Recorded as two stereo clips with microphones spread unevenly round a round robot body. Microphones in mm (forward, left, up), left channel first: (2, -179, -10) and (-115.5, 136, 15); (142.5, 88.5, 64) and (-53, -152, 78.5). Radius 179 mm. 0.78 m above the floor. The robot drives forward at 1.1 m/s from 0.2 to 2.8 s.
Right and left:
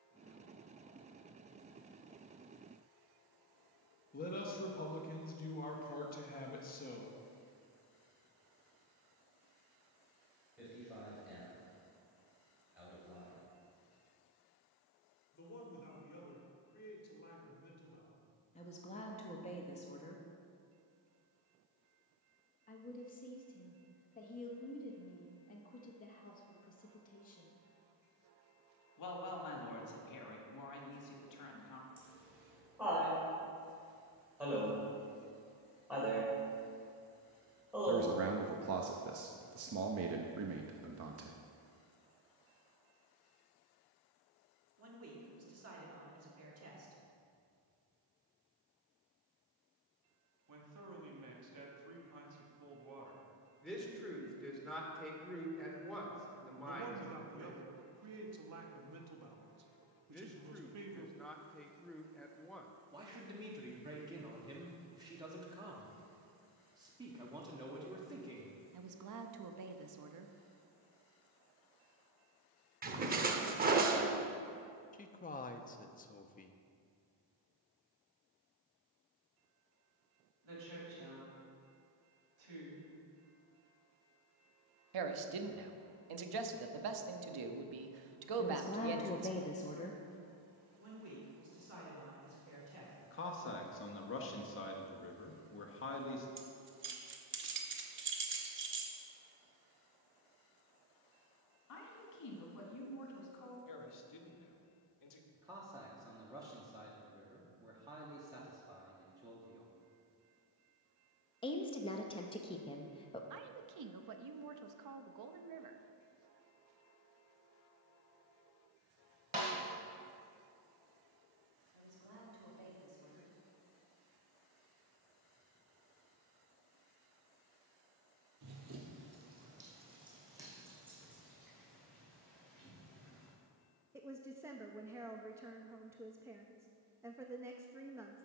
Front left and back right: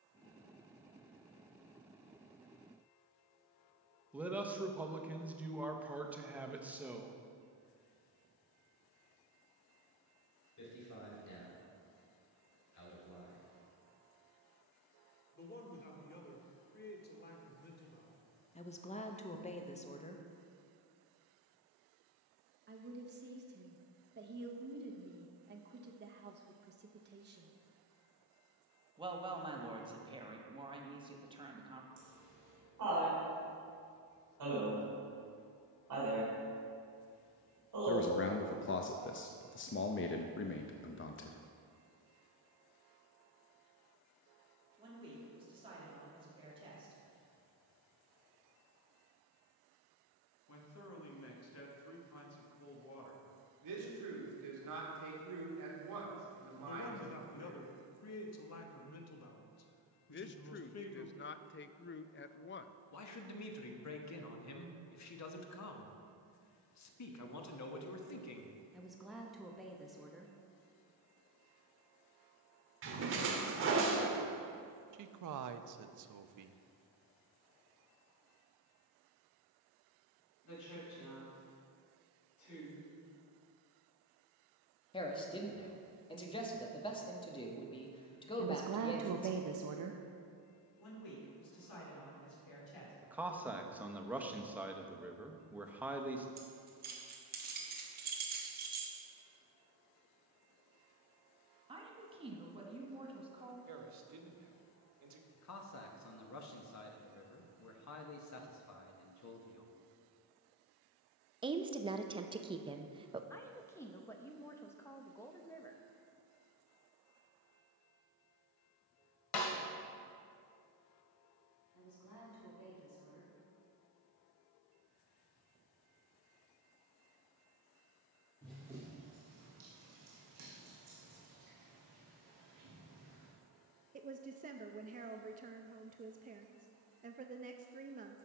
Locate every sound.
4.1 s a man speaking: 45° right, 1.0 m
10.6 s a man speaking: 25° left, 4 m
15.3 s a man speaking: 5° right, 1.7 m
18.6 s a woman speaking: 10° right, 1.0 m
22.7 s a woman speaking: 100° right, 1.1 m
29.0 s a woman speaking: 55° right, 1.5 m
32.0 s laughter: 165° right, 3.5 m
37.9 s a man speaking: 75° left, 0.5 m
44.8 s a man speaking: 155° left, 2.5 m
50.5 s a man speaking: 80° left, 1.7 m
53.6 s a man speaking: 160° right, 2 m
56.6 s a man speaking: 70° left, 1.1 m
60.1 s a man speaking: 15° left, 0.5 m
62.9 s a man speaking: 30° left, 1.2 m
68.7 s a woman speaking: 140° left, 0.7 m
72.8 s a splash: 175° left, 1.0 m
74.9 s a man speaking: 130° right, 0.7 m
80.4 s a woman speaking: 90° left, 4 m
84.9 s a man speaking: 125° left, 1.0 m
88.4 s a woman speaking: 130° right, 0.7 m
90.8 s a man speaking: 60° left, 1.9 m
93.0 s a man speaking: 45° right, 1.0 m
96.4 s keys jangling: 170° left, 1.2 m
101.7 s a woman speaking: 55° right, 1.6 m
103.7 s a man speaking: 95° right, 1.4 m
105.3 s a man speaking: 30° left, 1.0 m
111.4 s a woman speaking: 75° right, 0.7 m
113.3 s a woman speaking: 130° left, 0.7 m
119.3 s a snare drum: 40° left, 1.6 m
121.7 s a woman speaking: 95° left, 3.5 m
128.4 s running footsteps: 135° left, 1.6 m; by 133.3 s 155° right, 6.5 m
133.9 s a woman speaking: 165° right, 0.6 m